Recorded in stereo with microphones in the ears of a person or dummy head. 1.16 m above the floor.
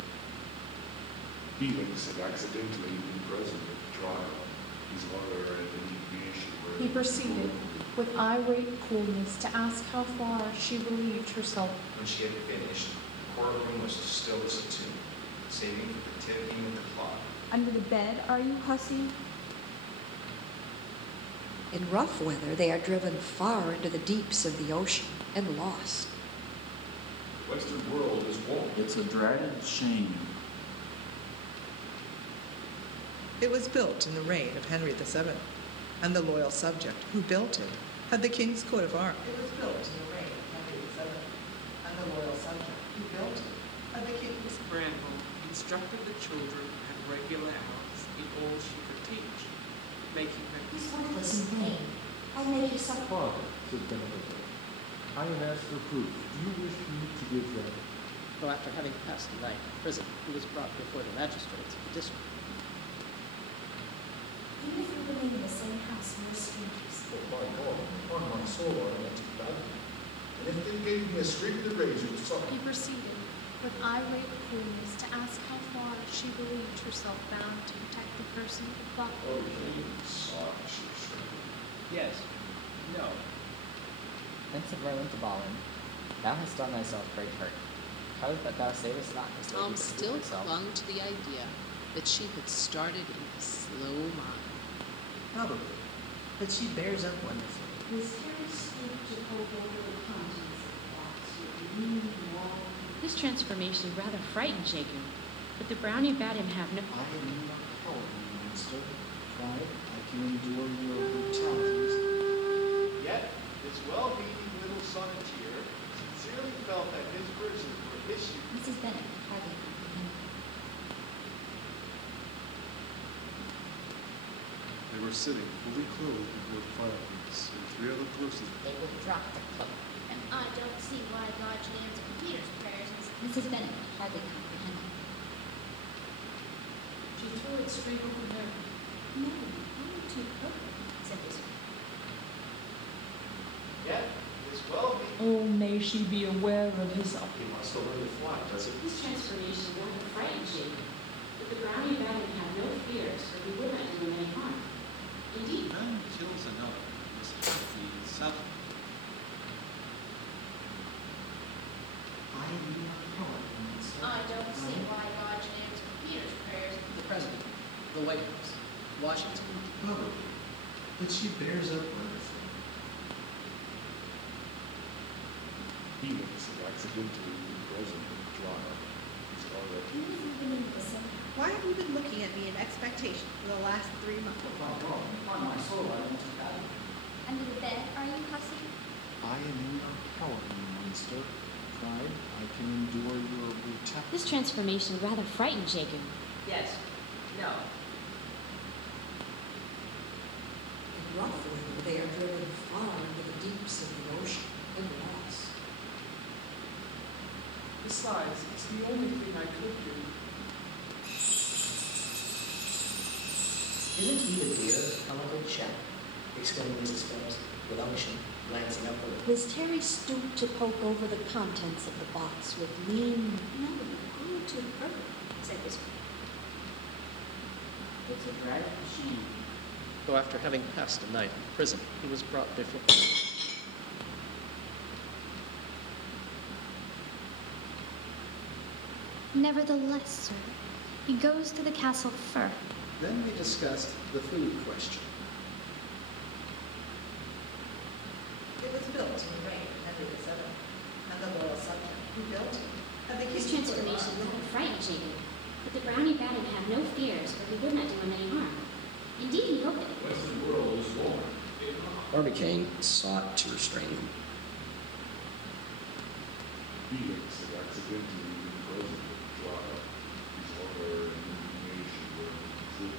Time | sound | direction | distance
1.6 | a man speaking | 5° left (ahead or behind) | 2.0 m
6.8 | a woman speaking | 15° right (ahead or behind) | 0.9 m
11.9 | a man speaking | 85° left | 4.5 m
17.5 | a woman speaking | 85° left | 0.6 m
21.7 | a woman speaking | 5° right (ahead or behind) | 0.7 m
27.4 | a man speaking | 25° left (ahead or behind) | 5 m
28.8 | a man speaking | 80° left | 1.0 m
33.4 | a woman speaking | 50° right (ahead or behind) | 0.6 m
39.2 | a woman speaking | 10° left (ahead or behind) | 5.5 m
44.4 | a woman speaking | 70° right (ahead or behind) | 1.5 m
50.7 | a woman speaking | 15° right (ahead or behind) | 4 m
53.1 | a man speaking | 15° left (ahead or behind) | 1.2 m
58.4 | a man speaking | 20° left (ahead or behind) | 0.6 m
64.6 | a woman speaking | 60° left (ahead or behind) | 6 m
67.1 | a man speaking | 40° left (ahead or behind) | 4 m
72.5 | a woman speaking | 60° left (ahead or behind) | 1.3 m
79.2 | a man speaking | 45° left (ahead or behind) | 6 m
81.9 | a man speaking | 45° right (ahead or behind) | 0.8 m
84.5 | a man speaking | 20° right (ahead or behind) | 0.9 m
89.5 | a woman speaking | 20° left (ahead or behind) | 0.5 m
95.3 | a man speaking | 10° left (ahead or behind) | 1.4 m
97.9 | a woman speaking | 25° left (ahead or behind) | 6 m
103.0 | a woman speaking | 10° right (ahead or behind) | 0.9 m
106.9 | a man speaking | 30° left (ahead or behind) | 1.8 m
111.0 | a flute | 30° right (ahead or behind) | 0.7 m
113.0 | a man speaking | 15° left (ahead or behind) | 3 m
118.5 | a woman speaking | 45° right (ahead or behind) | 1.5 m
124.9 | a man speaking | 70° right (ahead or behind) | 1.0 m
128.6 | a man speaking | 40° right (ahead or behind) | 1.2 m
130.3 | a woman speaking | 60° right (ahead or behind) | 1.5 m
133.2 | a woman speaking | 40° left (ahead or behind) | 2 m
137.2 | a woman speaking | 80° left | 4.5 m
139.1 | a woman speaking | 40° right (ahead or behind) | 2.0 m
143.8 | a man speaking | 25° left (ahead or behind) | 4 m
145.2 | a woman speaking | centre (ahead or behind) | 0.9 m
147.4 | a man speaking | 65° left (ahead or behind) | 5 m
148.8 | a woman speaking | 90° left | 5.5 m
155.7 | a man speaking | 75° right (ahead or behind) | 1.6 m
157.4 | a gunshot | 45° left (ahead or behind) | 1.1 m
162.3 | a man speaking | 40° left (ahead or behind) | 6.5 m
164.0 | a woman speaking | 20° left (ahead or behind) | 6 m
166.9 | a man speaking | 85° left | 2.5 m
169.8 | a man speaking | 60° left (ahead or behind) | 7.5 m
176.0 | a man speaking | 35° right (ahead or behind) | 1.2 m
179.9 | a woman speaking | 65° left (ahead or behind) | 2 m
181.4 | a woman speaking | 45° right (ahead or behind) | 1.3 m
184.4 | a man speaking | 80° left | 6 m
187.3 | a woman speaking | 15° left (ahead or behind) | 2 m
189.2 | a man speaking | 40° left (ahead or behind) | 0.8 m
194.1 | a woman speaking | 30° left (ahead or behind) | 0.7 m
196.4 | a man speaking | 10° left (ahead or behind) | 4.5 m
200.9 | a woman speaking | 45° right (ahead or behind) | 3 m
207.8 | a woman speaking | 85° left | 5 m
211.0 | a drill | 10° left (ahead or behind) | 6 m
214.0 | a man speaking | 35° left (ahead or behind) | 3.5 m
219.3 | a woman speaking | 25° right (ahead or behind) | 1.3 m
223.5 | a woman speaking | 55° left (ahead or behind) | 3 m
228.1 | a man speaking | 70° left (ahead or behind) | 1.7 m
230.1 | a man speaking | 45° right (ahead or behind) | 0.7 m
232.9 | breaking glass | 35° left (ahead or behind) | 3 m
239.3 | a woman speaking | 70° right (ahead or behind) | 0.7 m
242.9 | a man speaking | 60° left (ahead or behind) | 2.0 m
248.6 | a woman speaking | 80° left | 5.5 m
253.3 | a woman speaking | 40° right (ahead or behind) | 2.5 m
259.9 | a man speaking | 60° left (ahead or behind) | 5 m
262.1 | a man speaking | 40° right (ahead or behind) | 0.6 m
266.9 | a man speaking | 5° right (ahead or behind) | 1.7 m